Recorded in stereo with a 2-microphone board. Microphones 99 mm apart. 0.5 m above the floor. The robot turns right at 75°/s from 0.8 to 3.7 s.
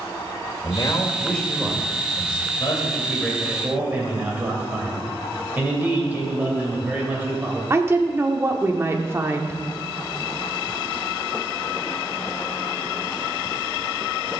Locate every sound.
0.6 s a man speaking: 130° left, 1.6 m; by 2.5 s 105° right, 1.6 m
2.6 s a man speaking: 115° left, 2.5 m; by 7.6 s 160° right, 2.5 m
7.7 s a woman speaking: 25° right (ahead or behind), 0.8 m